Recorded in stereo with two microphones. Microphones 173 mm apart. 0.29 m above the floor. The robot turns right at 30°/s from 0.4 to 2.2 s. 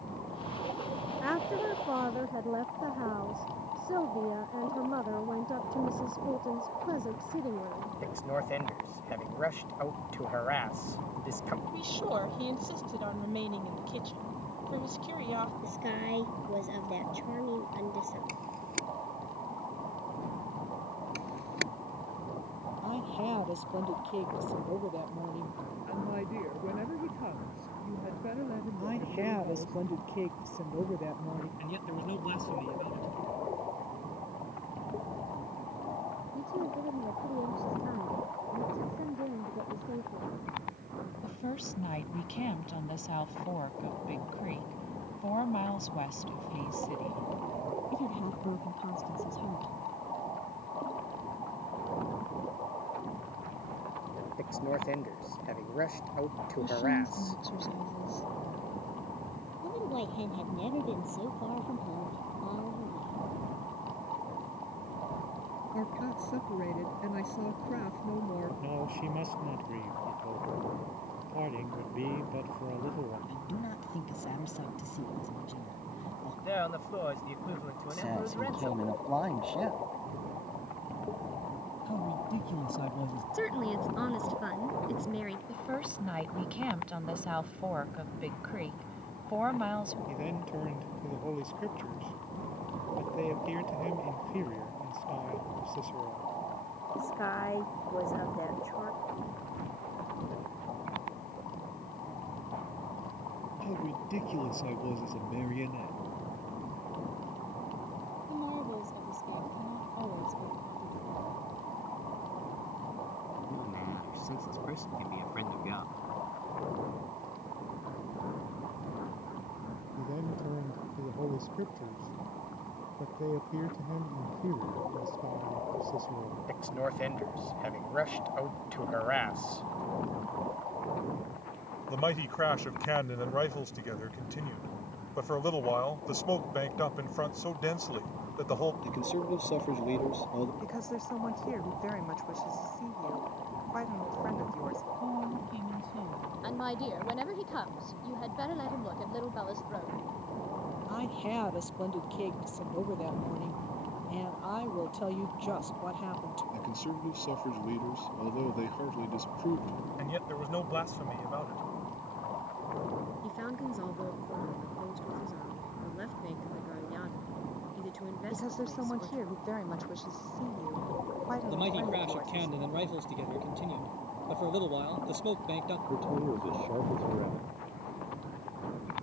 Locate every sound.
1.2 s a woman speaking: 5° left (ahead or behind); by 8.0 s 25° right (ahead or behind)
8.0 s a man speaking: 15° left (ahead or behind)
11.7 s a woman speaking: 30° right (ahead or behind)
15.6 s a woman speaking: 80° right
18.3 s a camera shutter: 55° right (ahead or behind)
21.1 s a camera shutter: 70° right (ahead or behind)
22.8 s a woman speaking: 40° right (ahead or behind)
25.9 s a woman speaking: 60° right (ahead or behind)
28.8 s a woman speaking: 15° right (ahead or behind)
31.6 s a man speaking: 50° left (ahead or behind)
36.3 s a woman speaking: 70° right (ahead or behind)
41.2 s a woman speaking: 45° left (ahead or behind)
47.9 s a woman speaking: 40° left (ahead or behind)
54.4 s a man speaking: 60° left (ahead or behind)
56.5 s a woman speaking: 70° left (ahead or behind)
59.6 s a woman speaking: 35° left (ahead or behind)
65.7 s a woman speaking: 70° left (ahead or behind)
68.6 s a man speaking: 60° right (ahead or behind)
73.3 s a man speaking: 45° left (ahead or behind)
76.5 s a man speaking: 15° left (ahead or behind)
77.9 s a man speaking: 5° right (ahead or behind)
81.8 s a man speaking: 30° left (ahead or behind)
83.3 s a woman speaking: centre (ahead or behind)
85.5 s a woman speaking: 10° right (ahead or behind)
90.1 s a man speaking: 5° right (ahead or behind)
97.0 s a woman speaking: 15° left (ahead or behind)
103.6 s a man speaking: 45° left (ahead or behind)
108.3 s a woman speaking: 20° right (ahead or behind)
113.4 s a man speaking: 15° left (ahead or behind)
120.0 s a man speaking: 50° right (ahead or behind)
126.5 s a man speaking: 5° left (ahead or behind)
131.9 s a man speaking: 20° left (ahead or behind)
138.8 s a man speaking: 45° left (ahead or behind)
140.6 s a woman speaking: 5° left (ahead or behind)
144.9 s a woman speaking: 35° right (ahead or behind)
146.4 s a woman speaking: 5° left (ahead or behind)
150.9 s a woman speaking: centre (ahead or behind)
156.5 s a man speaking: 60° left (ahead or behind)
160.0 s a man speaking: 15° left (ahead or behind)
163.2 s a woman speaking: centre (ahead or behind)
168.3 s a woman speaking: centre (ahead or behind)
171.5 s a man speaking: 80° right
175.9 s a man speaking: 35° right (ahead or behind)